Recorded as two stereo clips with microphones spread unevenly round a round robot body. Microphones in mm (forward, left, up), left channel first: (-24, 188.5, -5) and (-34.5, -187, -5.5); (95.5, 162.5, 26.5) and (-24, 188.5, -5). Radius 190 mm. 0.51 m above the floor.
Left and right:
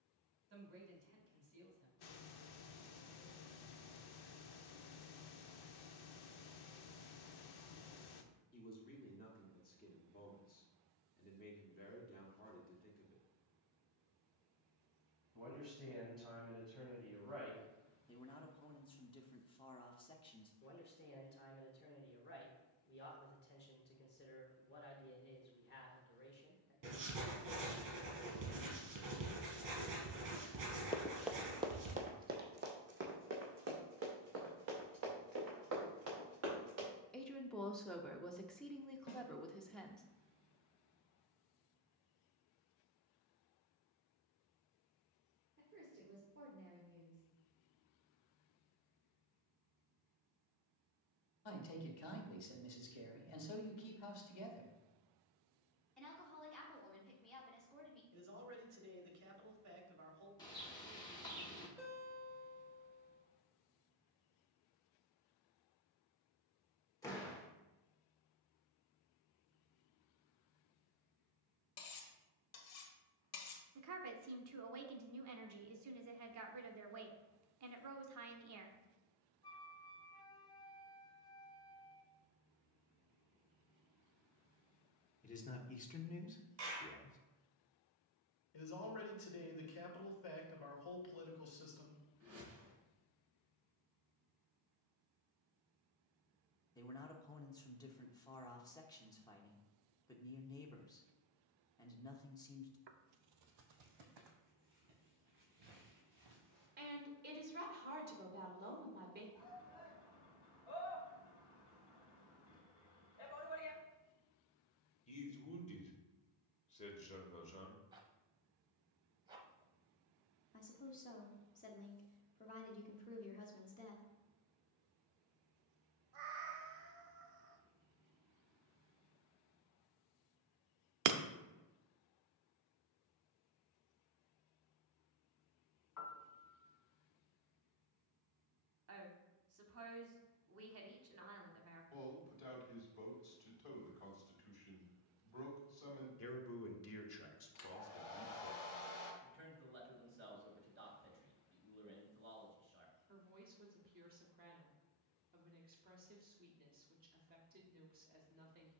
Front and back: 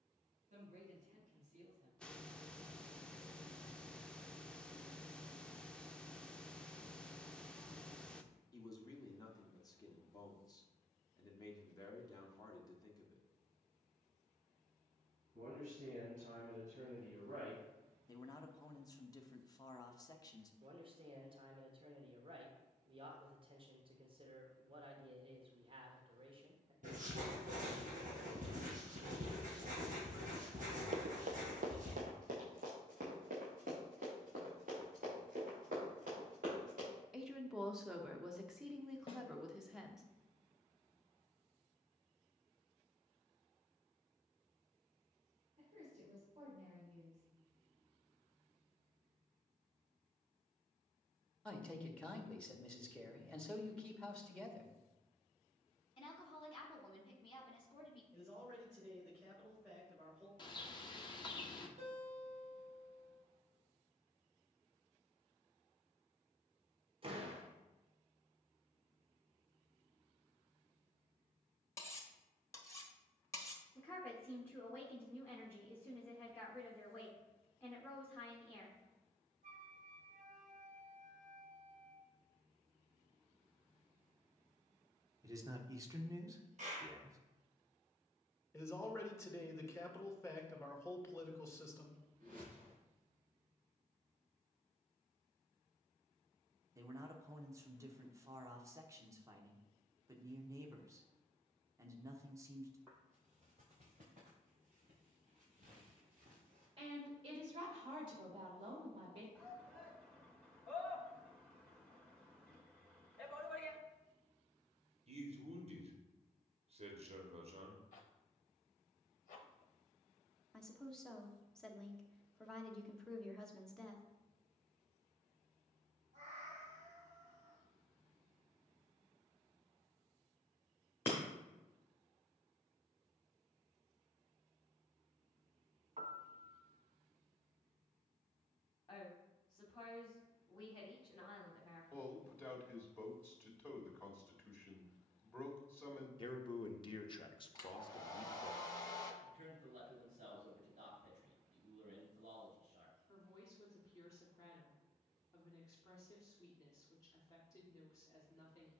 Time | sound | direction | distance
0.5 | a man speaking | 145° right | 3 m
2.0 | a hiss | 80° left | 0.8 m
8.5 | a man speaking | 45° left | 1.4 m
15.3 | a man speaking | 170° right | 3 m
18.1 | a man speaking | 35° left | 0.8 m
20.6 | a man speaking | 150° left | 1.2 m
26.8 | writing | 130° right | 2.5 m
30.9 | running footsteps | 160° left | 0.7 m
37.1 | a woman speaking | 175° left | 0.7 m
39.1 | a snare drum | 40° left | 1.3 m
45.6 | a woman speaking | 145° right | 1.5 m
51.5 | a man speaking | 80° left | 1.8 m
56.0 | a woman speaking | straight ahead | 1.3 m
58.1 | a man speaking | 125° right | 1.8 m
60.4 | a bird | 20° left | 0.9 m
61.8 | a guitar | 175° right | 1.9 m
67.0 | a door slam | 170° left | 1.2 m
71.8 | cutlery clinking | 60° left | 1.6 m
73.8 | a woman speaking | 100° right | 0.9 m
79.4 | a flute | 165° left | 1.1 m
85.2 | a man speaking | 150° left | 1.0 m
86.6 | a clap | 145° right | 2.5 m
88.5 | a man speaking | 65° left | 2.0 m
92.2 | a whoosh | 145° right | 3 m
96.8 | a man speaking | 165° left | 0.9 m
102.9 | footsteps | 90° right | 0.7 m
106.8 | a woman speaking | 155° right | 1.8 m
109.3 | a shout | 75° left | 2 m
115.1 | a man speaking | 160° left | 1.5 m
117.9 | a zipper | 15° right | 0.9 m
120.5 | a woman speaking | 105° left | 1.1 m
126.1 | a cat meowing | 135° right | 1.0 m
131.1 | breaking glass | 100° right | 0.7 m
136.0 | a piano | 135° left | 1.1 m
138.9 | a woman speaking | 70° right | 1.2 m
141.9 | a man speaking | 70° left | 2.5 m
146.2 | a man speaking | 40° left | 1.1 m
147.6 | a hair dryer | 50° left | 1.6 m
149.2 | a man speaking | 150° right | 3 m
153.1 | a woman speaking | 75° right | 1.2 m